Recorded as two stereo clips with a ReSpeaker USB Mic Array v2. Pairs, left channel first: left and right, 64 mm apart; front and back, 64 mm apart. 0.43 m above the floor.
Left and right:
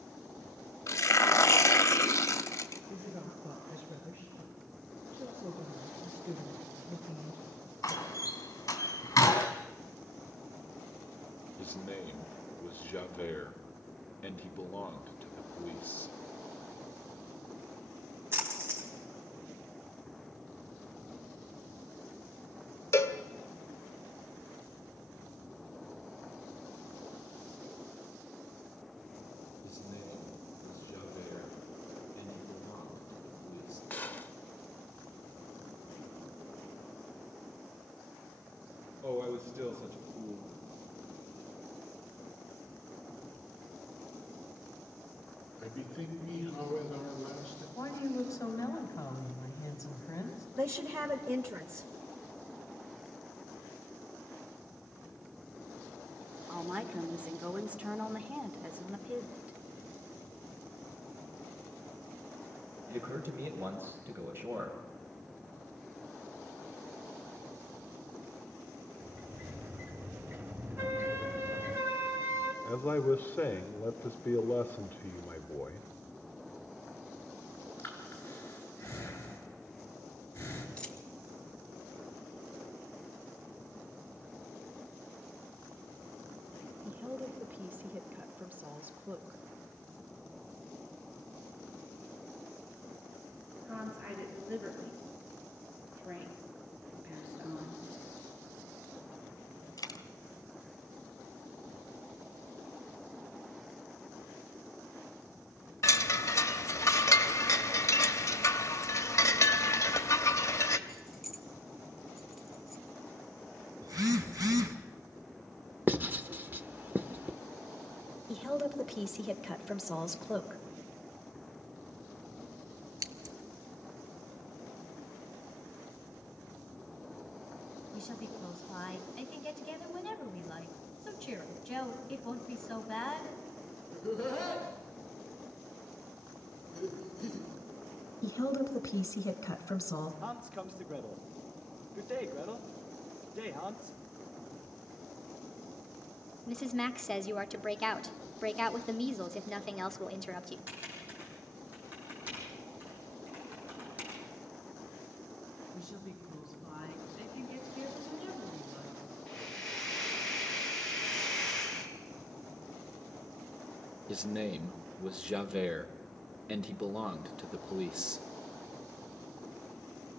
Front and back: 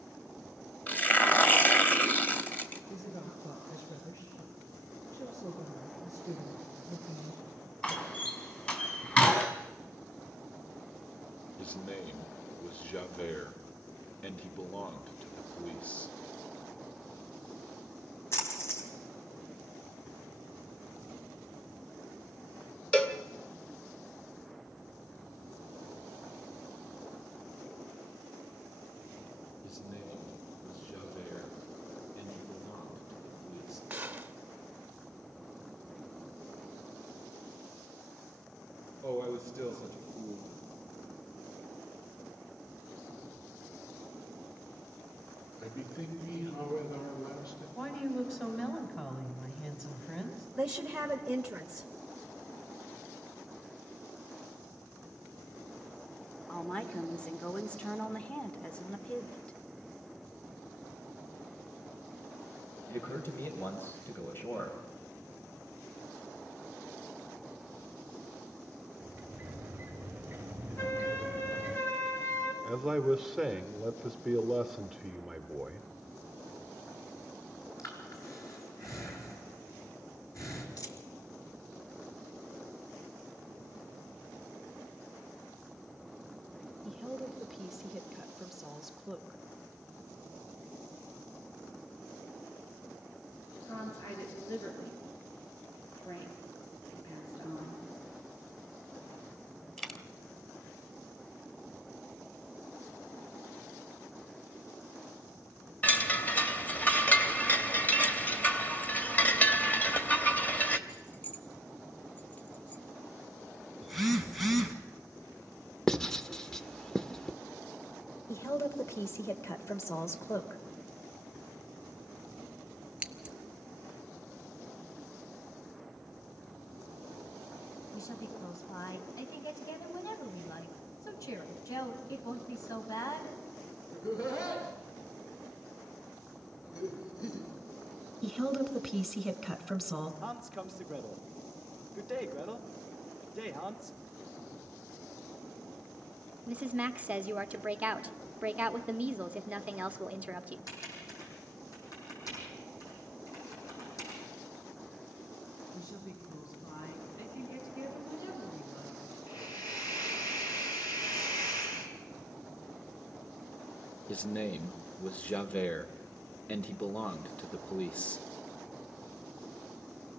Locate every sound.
0.9 s tearing paper: 60° left, 1.2 m
2.9 s a woman speaking: 40° right, 5.5 m
7.8 s a door slam: 65° left, 2.5 m
11.6 s a man speaking: 50° left, 1.2 m
18.3 s a splash: 45° right, 3 m
22.9 s a cowbell: 65° left, 1.6 m
29.6 s a man speaking: 40° left, 4.5 m
33.9 s a gunshot: 130° left, 0.9 m
39.0 s a man speaking: 45° right, 6 m
45.6 s a man speaking: 10° left, 6.5 m
47.8 s a woman speaking: 60° left, 2.5 m
50.5 s a woman speaking: 110° right, 1.3 m
56.5 s a woman speaking: 50° right, 1.2 m
62.9 s a man speaking: 45° right, 2.5 m
69.0 s a sliding door: 125° right, 1.6 m
70.8 s a flute: 45° right, 2.5 m
72.6 s a man speaking: 95° left, 1.1 m
77.8 s breathing: 35° left, 4 m
80.8 s a dropped coin: 15° left, 1.7 m
86.8 s a woman speaking: 95° right, 1.0 m
93.7 s a woman speaking: 30° right, 7.5 m
99.8 s a dropped coin: 80° left, 1.4 m
105.8 s a chime: 60° left, 1.0 m
110.9 s keys jangling: 5° right, 0.8 m
113.8 s a phone buzzing: 90° right, 1.6 m
115.9 s writing: 70° right, 0.7 m
118.3 s a woman speaking: 5° right, 1.3 m
123.0 s scissors: 110° right, 0.8 m
127.9 s a woman speaking: 10° left, 2 m
133.9 s laughter: 10° left, 4.5 m
138.2 s a woman speaking: 85° left, 1.6 m
140.2 s a man speaking: 105° right, 1.2 m
146.5 s a woman speaking: 160° left, 0.8 m
150.7 s typing on a keyboard: 30° right, 6 m
155.7 s a woman speaking: 10° right, 6.5 m
159.3 s a hiss: 10° left, 3 m
164.1 s a man speaking: 30° right, 0.8 m